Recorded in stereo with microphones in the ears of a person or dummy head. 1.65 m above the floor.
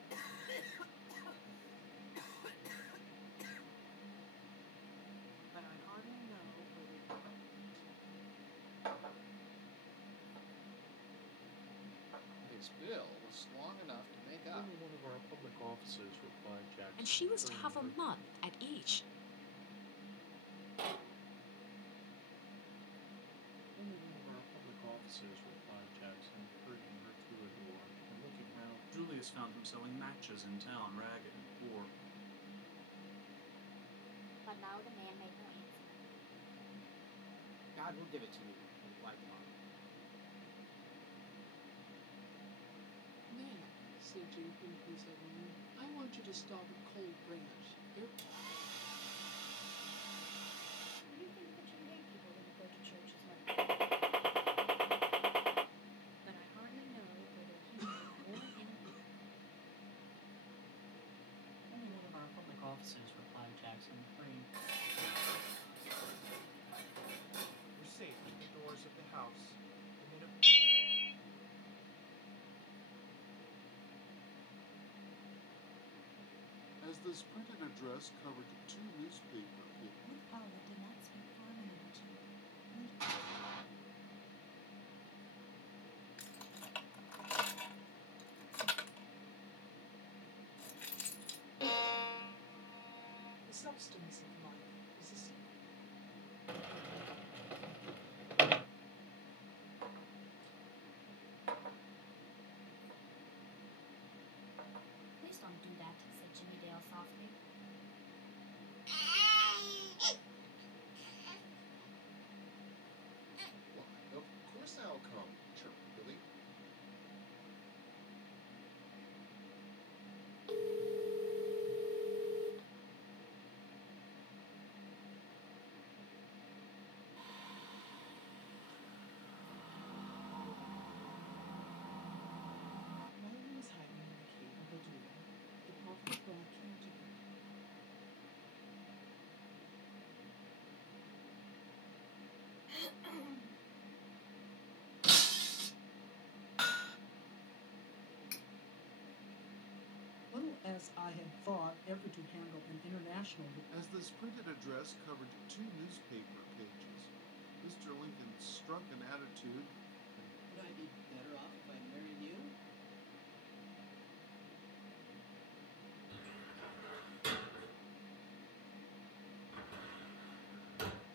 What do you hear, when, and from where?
0.1 s a cough: 60° left (ahead or behind), 0.5 m
5.5 s a woman speaking: 80° right, 1.9 m
7.1 s a clink: 65° right (ahead or behind), 3 m
12.4 s a man speaking: 25° right (ahead or behind), 1.6 m
14.5 s a man speaking: 20° right (ahead or behind), 1.7 m
17.0 s a woman speaking: 75° left (ahead or behind), 0.5 m
20.8 s knocking: 45° right (ahead or behind), 1.2 m
23.8 s a man speaking: 65° right (ahead or behind), 2 m
28.9 s a man speaking: 70° right (ahead or behind), 1.5 m
34.5 s a woman speaking: 20° right (ahead or behind), 0.7 m
37.8 s a man speaking: 30° right (ahead or behind), 1.2 m
43.3 s a woman speaking: 60° right (ahead or behind), 2.5 m
48.2 s a hair dryer: 65° right (ahead or behind), 4.5 m
51.1 s a woman speaking: 15° left (ahead or behind), 1.2 m
53.5 s a gunshot: 5° right (ahead or behind), 1.1 m
56.2 s a woman speaking: 40° right (ahead or behind), 1.0 m
57.8 s a cough: 15° right (ahead or behind), 2.5 m
61.7 s a man speaking: 85° right, 2.5 m
64.5 s dishes clattering: 45° right (ahead or behind), 0.9 m
67.8 s a man speaking: 30° right (ahead or behind), 1.3 m
70.4 s a bell: 10° left (ahead or behind), 1.0 m
76.8 s a man speaking: 20° left (ahead or behind), 0.8 m
80.0 s a woman speaking: 25° left (ahead or behind), 1.2 m
83.0 s an explosion: 75° right (ahead or behind), 3.5 m
86.2 s keys jangling: 15° left (ahead or behind), 0.7 m
91.6 s a violin: 25° left (ahead or behind), 0.7 m
93.5 s a woman speaking: 35° right (ahead or behind), 4 m
96.5 s a sliding door: 10° right (ahead or behind), 0.8 m
99.8 s a clink: 45° right (ahead or behind), 0.7 m
105.2 s a woman speaking: 15° right (ahead or behind), 2.5 m
108.9 s a baby crying: 30° right (ahead or behind), 1.0 m
113.7 s a man speaking: 35° right (ahead or behind), 3.5 m
120.5 s a phone ringing: 25° right (ahead or behind), 0.8 m
127.2 s singing: 30° right (ahead or behind), 4 m
133.2 s a woman speaking: 45° right (ahead or behind), 1.2 m
136.1 s writing: 55° left (ahead or behind), 1.0 m
142.7 s throat clearing: centre (ahead or behind), 1.5 m
145.0 s breaking glass: 50° right (ahead or behind), 1.8 m
146.6 s hammering: 5° right (ahead or behind), 1.8 m
148.3 s cutlery clinking: 45° left (ahead or behind), 1.0 m
150.3 s a woman speaking: 40° left (ahead or behind), 1.2 m
153.7 s a man speaking: 70° right (ahead or behind), 0.8 m
160.5 s a man speaking: 40° right (ahead or behind), 2.5 m
166.1 s a cupboard door: 50° right (ahead or behind), 2 m